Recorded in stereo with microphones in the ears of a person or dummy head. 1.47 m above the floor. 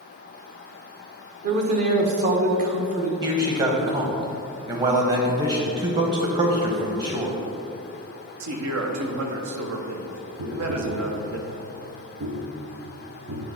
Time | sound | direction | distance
1.4 | a man speaking | 45° right (ahead or behind) | 1.0 m
3.2 | a man speaking | 30° right (ahead or behind) | 1.1 m
8.4 | a man speaking | 75° right (ahead or behind) | 1.3 m
10.4 | tapping | 75° right (ahead or behind) | 0.9 m